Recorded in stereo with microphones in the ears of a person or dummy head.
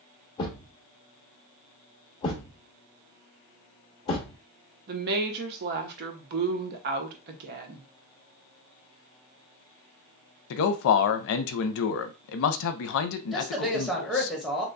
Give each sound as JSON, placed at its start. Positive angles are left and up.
{"t": 0.4, "sound": "a thud", "side_deg": 25, "distance_m": 1.2}
{"t": 4.9, "sound": "a woman speaking", "side_deg": -60, "distance_m": 0.9}
{"t": 10.5, "sound": "a man speaking", "side_deg": 65, "distance_m": 0.6}
{"t": 13.3, "sound": "a woman speaking", "side_deg": -5, "distance_m": 1.4}